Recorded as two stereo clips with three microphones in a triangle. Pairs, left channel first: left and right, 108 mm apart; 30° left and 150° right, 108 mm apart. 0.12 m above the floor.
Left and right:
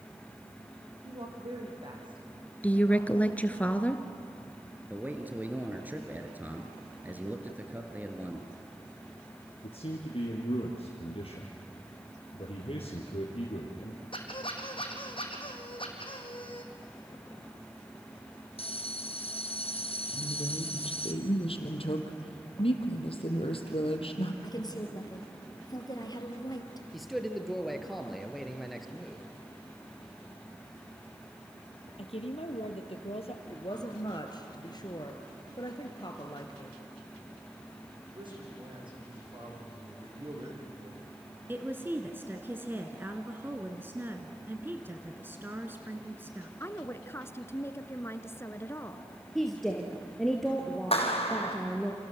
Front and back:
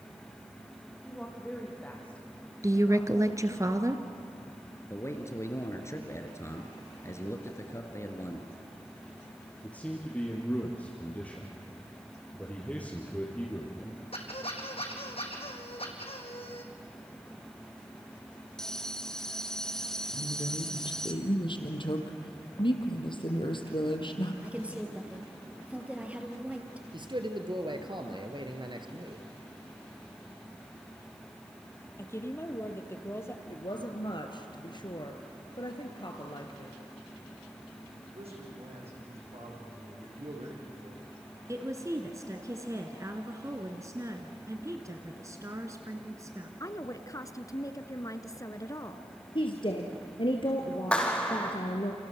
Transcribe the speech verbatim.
You walk very fast. Do you recollect your father? But wait until we go on our trip, added Tom, as he looked at the cup they had won. It seemed to be in ruinous condition, but he hastened to it eagerly. I'm going to the Englishman took. Meekland is the nearest village. No. I can see it better. I thought that I had it right. He stood in the doorway calmly, awaiting my next move. I give you my word that the girls at it wasn't much, to be sure, but I think Papa liked it. It was he that stuck his head out of a hole in the snow and peeked up at the star-sprinkled sky. I know what it cost you to make up your mind to sell it at all. He's dead, and he don't want it, that I know.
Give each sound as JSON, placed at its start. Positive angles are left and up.
{"t": 1.0, "sound": "a woman speaking", "azimuth_deg": -55, "distance_m": 5.0}
{"t": 2.6, "sound": "a woman speaking", "azimuth_deg": 160, "distance_m": 1.5}
{"t": 4.9, "sound": "a man speaking", "azimuth_deg": -25, "distance_m": 2.5}
{"t": 9.6, "sound": "a man speaking", "azimuth_deg": 105, "distance_m": 3.5}
{"t": 14.1, "sound": "a squeak", "azimuth_deg": 55, "distance_m": 3.0}
{"t": 18.6, "sound": "a bell", "azimuth_deg": 115, "distance_m": 1.6}
{"t": 20.1, "sound": "a woman speaking", "azimuth_deg": 65, "distance_m": 3.0}
{"t": 24.4, "sound": "a woman speaking", "azimuth_deg": 135, "distance_m": 3.0}
{"t": 26.9, "sound": "a man speaking", "azimuth_deg": 180, "distance_m": 2.5}
{"t": 32.0, "sound": "a woman speaking", "azimuth_deg": 95, "distance_m": 2.5}
{"t": 33.5, "sound": "a woman speaking", "azimuth_deg": 55, "distance_m": 2.5}
{"t": 37.9, "sound": "a man speaking", "azimuth_deg": -130, "distance_m": 8.0}
{"t": 41.5, "sound": "a woman speaking", "azimuth_deg": -140, "distance_m": 1.6}
{"t": 46.6, "sound": "a woman speaking", "azimuth_deg": 45, "distance_m": 1.2}
{"t": 49.4, "sound": "a woman speaking", "azimuth_deg": 0, "distance_m": 2.5}
{"t": 50.9, "sound": "a clap", "azimuth_deg": 110, "distance_m": 4.0}